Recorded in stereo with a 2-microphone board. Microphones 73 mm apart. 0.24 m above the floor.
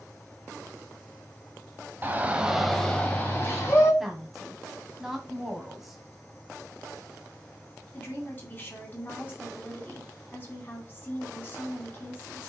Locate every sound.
2.0 s a shout: 25° right (ahead or behind), 1.5 m; by 3.9 s 35° left (ahead or behind), 2 m
4.0 s a woman speaking: centre (ahead or behind), 2 m
7.9 s a woman speaking: 30° left (ahead or behind), 2.5 m